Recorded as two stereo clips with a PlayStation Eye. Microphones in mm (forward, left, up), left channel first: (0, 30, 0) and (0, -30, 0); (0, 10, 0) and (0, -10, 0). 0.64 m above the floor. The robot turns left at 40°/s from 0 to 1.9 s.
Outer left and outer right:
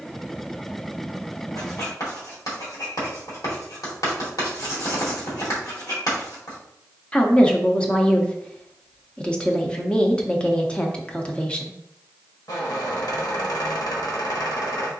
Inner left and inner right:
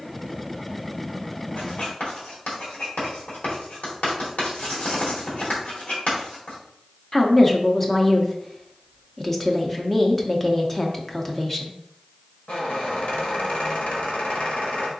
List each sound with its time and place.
1.6 s writing: 75° left (ahead or behind), 1.8 m
7.1 s a woman speaking: 15° left (ahead or behind), 0.6 m
12.5 s a squeak: 80° left, 1.0 m